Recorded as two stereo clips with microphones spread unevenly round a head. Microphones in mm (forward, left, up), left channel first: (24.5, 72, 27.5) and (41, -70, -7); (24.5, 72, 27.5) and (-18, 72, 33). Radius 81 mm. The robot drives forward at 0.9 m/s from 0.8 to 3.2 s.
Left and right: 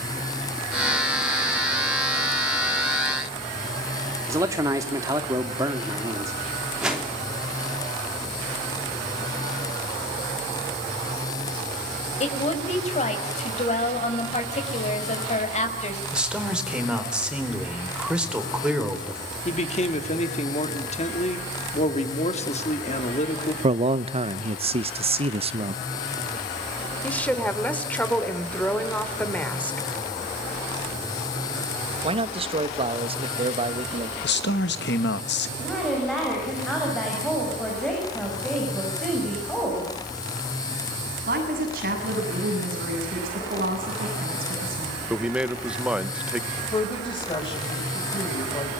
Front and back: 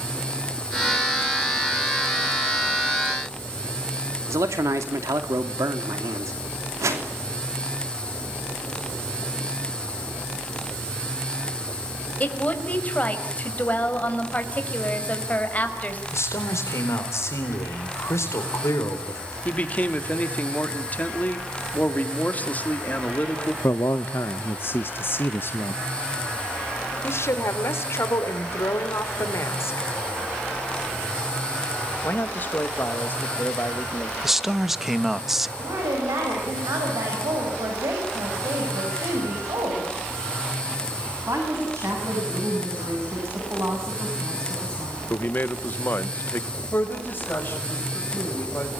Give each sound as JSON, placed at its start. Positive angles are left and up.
{"t": 4.3, "sound": "a man speaking", "azimuth_deg": -155, "distance_m": 2.5}
{"t": 6.8, "sound": "a whoosh", "azimuth_deg": -165, "distance_m": 3.0}
{"t": 12.2, "sound": "a woman speaking", "azimuth_deg": 55, "distance_m": 5.5}
{"t": 16.1, "sound": "a man speaking", "azimuth_deg": 0, "distance_m": 4.0}
{"t": 19.4, "sound": "a man speaking", "azimuth_deg": 50, "distance_m": 3.0}
{"t": 23.6, "sound": "a man speaking", "azimuth_deg": -40, "distance_m": 0.5}
{"t": 27.0, "sound": "a woman speaking", "azimuth_deg": 15, "distance_m": 4.0}
{"t": 32.0, "sound": "a man speaking", "azimuth_deg": -45, "distance_m": 1.8}
{"t": 34.2, "sound": "a man speaking", "azimuth_deg": 95, "distance_m": 1.4}
{"t": 35.6, "sound": "a woman speaking", "azimuth_deg": -175, "distance_m": 8.0}
{"t": 41.3, "sound": "a woman speaking", "azimuth_deg": -120, "distance_m": 8.0}
{"t": 45.1, "sound": "a man speaking", "azimuth_deg": -15, "distance_m": 1.1}
{"t": 46.7, "sound": "a woman speaking", "azimuth_deg": 40, "distance_m": 5.5}